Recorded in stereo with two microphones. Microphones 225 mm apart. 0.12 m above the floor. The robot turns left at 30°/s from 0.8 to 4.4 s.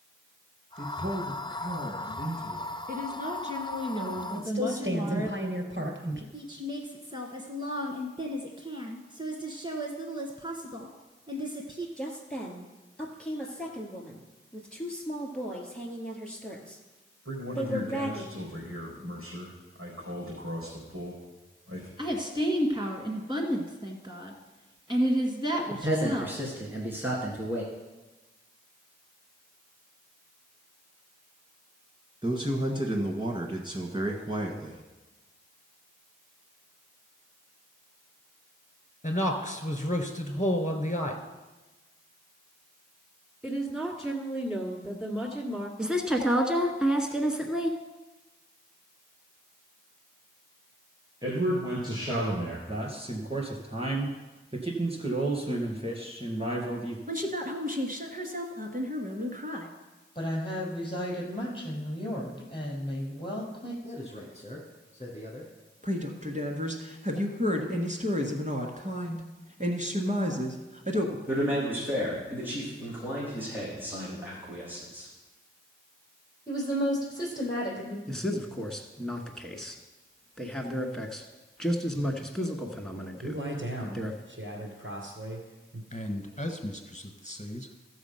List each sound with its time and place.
0.8 s a man speaking: 45° right, 5.5 m; by 2.7 s 100° right, 5.5 m
2.9 s a woman speaking: 115° right, 2.0 m; by 5.3 s 160° right, 2.0 m
4.3 s a woman speaking: 60° right (ahead or behind), 2.5 m
6.3 s a woman speaking: 20° right (ahead or behind), 1.2 m
12.0 s a woman speaking: 5° left (ahead or behind), 2.5 m
17.2 s a man speaking: 70° right (ahead or behind), 4.5 m
22.0 s a woman speaking: 20° right (ahead or behind), 1.7 m
25.7 s a man speaking: 10° right (ahead or behind), 2 m
32.2 s a man speaking: 20° right (ahead or behind), 1.4 m
39.0 s a man speaking: 35° left (ahead or behind), 1.5 m
43.4 s a woman speaking: centre (ahead or behind), 1.5 m
45.8 s a woman speaking: 5° right (ahead or behind), 1.1 m
51.2 s a man speaking: 20° right (ahead or behind), 2.5 m
52.7 s a man speaking: 25° right (ahead or behind), 2.5 m
57.1 s a woman speaking: 40° right (ahead or behind), 1.6 m
60.1 s a woman speaking: 20° left (ahead or behind), 4 m
63.8 s a man speaking: 30° left (ahead or behind), 4 m
65.8 s a woman speaking: 35° right (ahead or behind), 1.6 m
71.3 s a man speaking: 10° right (ahead or behind), 6.5 m
76.5 s a woman speaking: 15° left (ahead or behind), 4.5 m
78.1 s a man speaking: centre (ahead or behind), 1.2 m
83.2 s a man speaking: 60° right (ahead or behind), 2.5 m
85.9 s a man speaking: 35° left (ahead or behind), 1.3 m